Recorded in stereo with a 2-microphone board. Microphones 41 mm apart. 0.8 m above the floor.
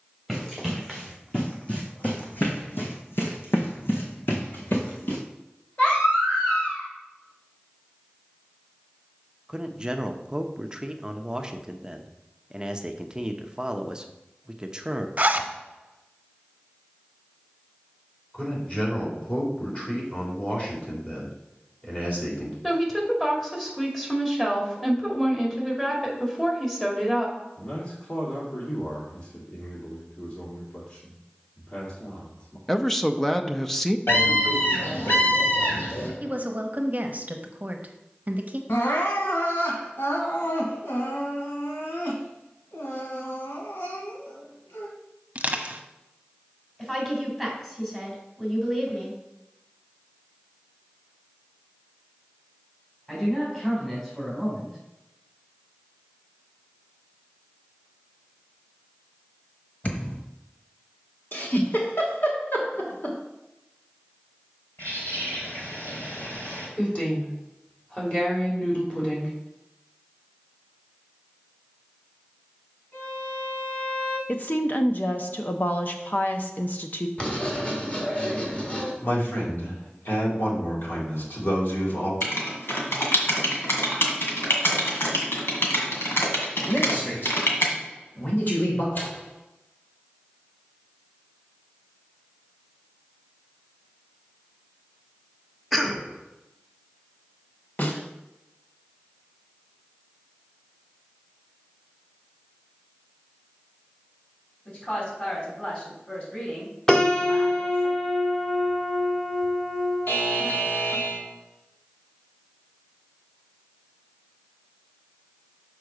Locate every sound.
0.3 s running footsteps: 15° left (ahead or behind), 3.5 m; by 5.2 s 50° left (ahead or behind), 3.5 m
5.8 s a baby crying: 40° left (ahead or behind), 3.5 m
9.5 s a man speaking: 20° right (ahead or behind), 0.7 m
15.2 s a zipper: 40° right (ahead or behind), 0.7 m
18.3 s a man speaking: 35° left (ahead or behind), 3 m
22.6 s a woman speaking: 10° left (ahead or behind), 2 m
27.6 s a man speaking: 45° left (ahead or behind), 1.9 m
32.7 s a man speaking: 5° left (ahead or behind), 0.5 m
34.1 s a scream: 70° left (ahead or behind), 2.5 m
36.2 s a woman speaking: 45° right (ahead or behind), 1.0 m
38.7 s crying: 75° left (ahead or behind), 2 m
45.4 s crushing: 35° right (ahead or behind), 0.9 m
46.8 s a woman speaking: 10° left (ahead or behind), 3.5 m
53.1 s a man speaking: 10° left (ahead or behind), 3.5 m
59.8 s a thud: 40° left (ahead or behind), 1.4 m
61.3 s a giggle: 55° left (ahead or behind), 2 m
64.8 s a bird: 60° left (ahead or behind), 3.5 m
66.8 s a woman speaking: 30° left (ahead or behind), 3 m
72.9 s a violin: 75° left (ahead or behind), 2 m
74.3 s a woman speaking: 45° left (ahead or behind), 0.7 m
77.2 s writing: 30° left (ahead or behind), 1.9 m
79.0 s a man speaking: 65° left (ahead or behind), 2.5 m
82.2 s writing: 75° left (ahead or behind), 1.9 m
86.7 s a man speaking: 50° left (ahead or behind), 3.5 m
89.0 s tearing paper: 60° left (ahead or behind), 3.5 m
95.7 s a cough: centre (ahead or behind), 1.0 m
97.8 s a snare drum: 50° left (ahead or behind), 1.4 m
104.7 s a woman speaking: 35° left (ahead or behind), 4.5 m
106.9 s a piano: 15° left (ahead or behind), 1.5 m
110.1 s a buzzer: 60° left (ahead or behind), 1.5 m